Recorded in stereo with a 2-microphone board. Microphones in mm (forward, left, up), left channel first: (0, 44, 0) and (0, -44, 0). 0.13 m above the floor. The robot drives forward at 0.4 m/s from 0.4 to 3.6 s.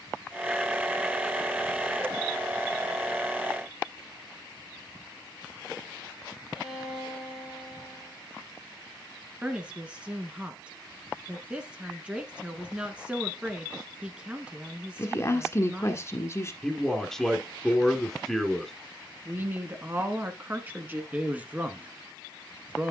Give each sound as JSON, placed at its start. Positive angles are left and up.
{"t": 6.6, "sound": "a violin", "side_deg": -5, "distance_m": 4.5}
{"t": 9.4, "sound": "a woman speaking", "side_deg": -15, "distance_m": 1.6}
{"t": 15.0, "sound": "a woman speaking", "side_deg": 30, "distance_m": 1.4}
{"t": 16.6, "sound": "a man speaking", "side_deg": 5, "distance_m": 1.3}
{"t": 19.2, "sound": "a woman speaking", "side_deg": -20, "distance_m": 1.5}
{"t": 21.1, "sound": "a man speaking", "side_deg": -15, "distance_m": 1.1}